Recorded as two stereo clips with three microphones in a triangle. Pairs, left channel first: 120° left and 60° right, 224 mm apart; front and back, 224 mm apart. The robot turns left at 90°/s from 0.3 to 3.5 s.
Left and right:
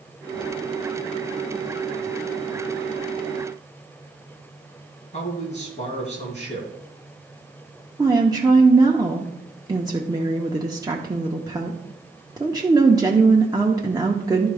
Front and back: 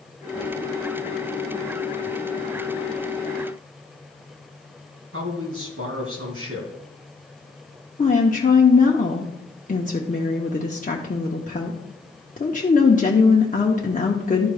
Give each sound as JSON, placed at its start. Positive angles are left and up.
{"t": 5.1, "sound": "a man speaking", "azimuth_deg": 180, "distance_m": 2.0}
{"t": 8.0, "sound": "a woman speaking", "azimuth_deg": 5, "distance_m": 0.6}